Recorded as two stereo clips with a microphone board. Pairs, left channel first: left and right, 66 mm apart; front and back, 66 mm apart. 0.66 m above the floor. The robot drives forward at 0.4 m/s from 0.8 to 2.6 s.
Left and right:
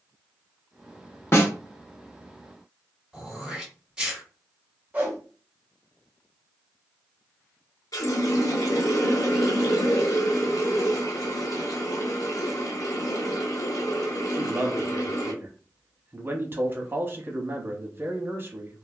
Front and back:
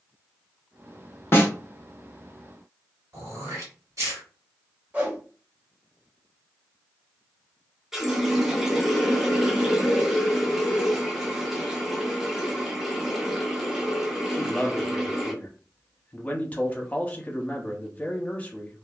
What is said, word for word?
She loved the fairy theater, and Wendy told her all she could remember of the very nursery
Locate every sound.
1.3 s a snare drum: 45° left, 0.8 m; by 1.5 s 50° left, 0.7 m
3.1 s throat clearing: 165° right, 1.6 m
4.9 s a whoosh: 135° right, 1.2 m
7.9 s a running tap: 95° left, 0.6 m
14.3 s a man speaking: 55° right, 0.7 m